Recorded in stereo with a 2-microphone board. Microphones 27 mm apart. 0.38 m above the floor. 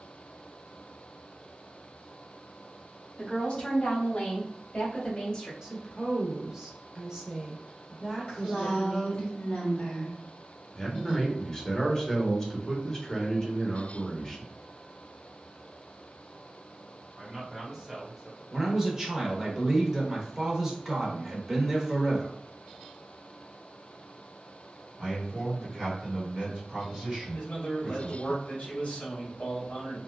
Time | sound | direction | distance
3.2 | a woman speaking | 40° left (ahead or behind) | 1.9 m
5.6 | a woman speaking | 20° right (ahead or behind) | 0.8 m
8.3 | a woman speaking | 40° left (ahead or behind) | 2.0 m
10.8 | a man speaking | 20° left (ahead or behind) | 0.9 m
17.2 | a man speaking | 15° right (ahead or behind) | 1.1 m
18.5 | a man speaking | 20° right (ahead or behind) | 0.8 m
25.0 | a man speaking | 30° right (ahead or behind) | 1.7 m
27.3 | a man speaking | 50° left (ahead or behind) | 1.6 m